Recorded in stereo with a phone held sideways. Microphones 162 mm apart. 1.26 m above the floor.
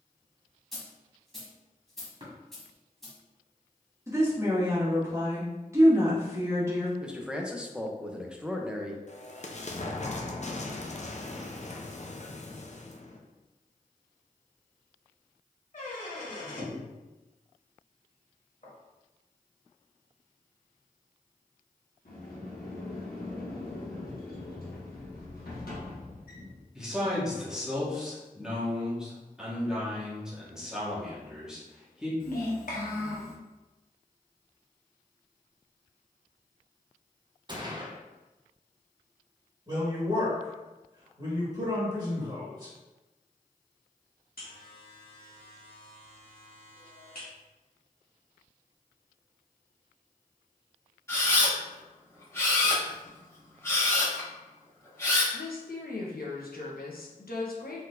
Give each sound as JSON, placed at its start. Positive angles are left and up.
{"t": 0.7, "sound": "a dropped coin", "side_deg": 0, "distance_m": 2.0}
{"t": 2.2, "sound": "tapping", "side_deg": -30, "distance_m": 2.0}
{"t": 4.1, "sound": "a woman speaking", "side_deg": -20, "distance_m": 1.8}
{"t": 7.0, "sound": "a man speaking", "side_deg": -5, "distance_m": 0.7}
{"t": 9.1, "sound": "an explosion", "side_deg": 50, "distance_m": 0.6}
{"t": 15.7, "sound": "a squeak", "side_deg": 50, "distance_m": 1.7}
{"t": 22.1, "sound": "a sliding door", "side_deg": 80, "distance_m": 1.3}
{"t": 26.8, "sound": "a man speaking", "side_deg": -5, "distance_m": 1.4}
{"t": 32.2, "sound": "a child speaking", "side_deg": 70, "distance_m": 0.9}
{"t": 37.5, "sound": "a gunshot", "side_deg": -30, "distance_m": 0.8}
{"t": 39.7, "sound": "a woman speaking", "side_deg": -30, "distance_m": 1.6}
{"t": 44.4, "sound": "a buzzer", "side_deg": 75, "distance_m": 1.4}
{"t": 51.1, "sound": "a camera shutter", "side_deg": 20, "distance_m": 2.0}
{"t": 55.3, "sound": "a woman speaking", "side_deg": 75, "distance_m": 1.0}